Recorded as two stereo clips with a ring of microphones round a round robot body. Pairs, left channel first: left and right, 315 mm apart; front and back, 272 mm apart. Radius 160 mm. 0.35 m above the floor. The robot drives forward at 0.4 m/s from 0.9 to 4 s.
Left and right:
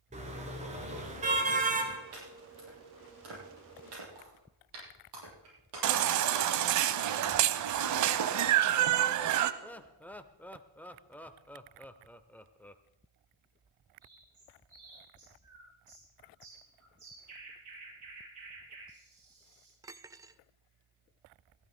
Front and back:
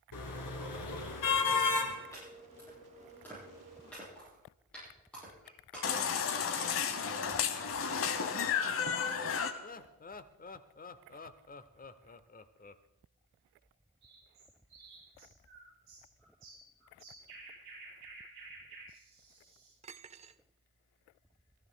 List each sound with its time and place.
0.1 s a car horn: 20° right, 2 m; by 2.0 s 25° right, 1.8 m
2.1 s chopping: 80° right, 7 m; by 6.7 s 85° right, 7 m
5.8 s a baby crying: 50° right, 0.7 m
9.6 s laughter: 10° left, 0.9 m
14.0 s a bird: 125° right, 9.5 m
19.8 s cutlery clinking: 155° right, 0.6 m